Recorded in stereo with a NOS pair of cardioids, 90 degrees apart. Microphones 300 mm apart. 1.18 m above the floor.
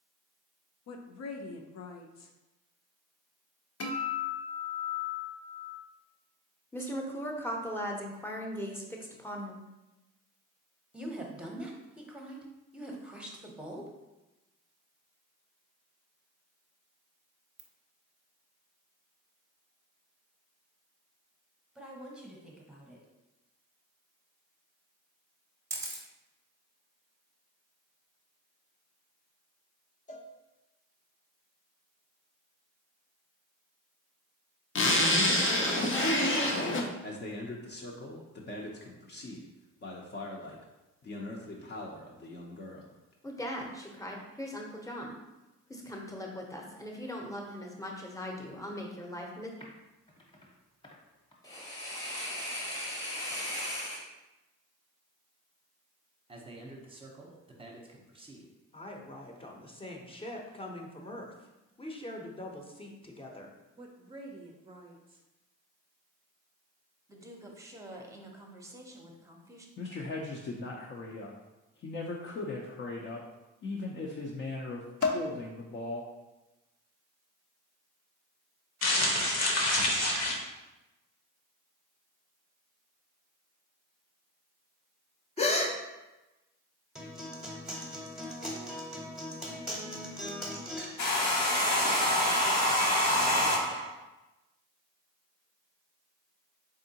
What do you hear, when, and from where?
0.9 s a woman speaking: 60° left, 0.7 m
3.8 s a guitar: 55° left, 0.7 m
6.7 s a woman speaking: 5° left, 0.7 m
10.9 s a woman speaking: 5° right, 0.8 m
17.6 s a ringtone: 40° right, 0.6 m
21.8 s a woman speaking: 5° right, 1.1 m
25.7 s a camera shutter: 10° right, 0.9 m
30.1 s a cowbell: 25° left, 0.6 m
34.8 s a zipper: 45° left, 0.6 m
37.0 s a man speaking: 35° left, 0.6 m
43.2 s a woman speaking: 10° left, 0.8 m
49.6 s typing on a keyboard: 15° left, 0.9 m
51.4 s a hiss: 10° left, 0.9 m
56.3 s a man speaking: 20° right, 0.8 m
58.7 s a woman speaking: 20° left, 0.7 m
63.8 s a woman speaking: 15° right, 0.5 m
67.1 s a woman speaking: 10° right, 0.7 m
69.8 s a man speaking: 45° left, 0.6 m
75.0 s dishes clattering: 50° left, 0.6 m
78.8 s crumpling: 60° left, 0.9 m
85.4 s a gasp: 20° left, 0.5 m
87.0 s a guitar: straight ahead, 0.9 m
91.0 s a hair dryer: 70° left, 1.1 m